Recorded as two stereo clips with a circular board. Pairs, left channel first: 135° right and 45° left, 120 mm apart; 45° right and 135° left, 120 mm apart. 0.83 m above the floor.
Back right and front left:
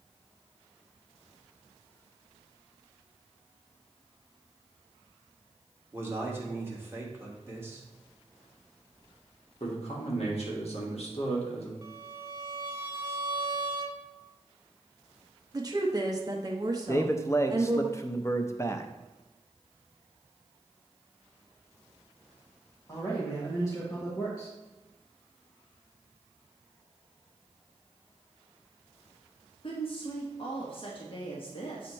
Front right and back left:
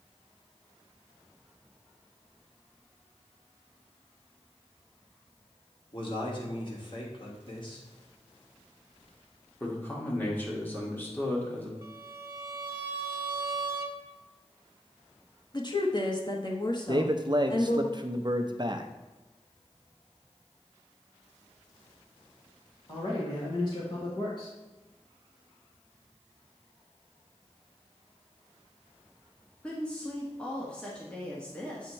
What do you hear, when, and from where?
5.9 s a man speaking: 20° right, 1.5 m
9.6 s a man speaking: 115° right, 1.5 m
11.8 s a violin: 95° left, 0.7 m
15.5 s a woman speaking: 5° right, 0.9 m
16.9 s a man speaking: 165° left, 0.5 m
22.9 s a man speaking: 80° right, 1.3 m
29.6 s a woman speaking: 125° right, 1.1 m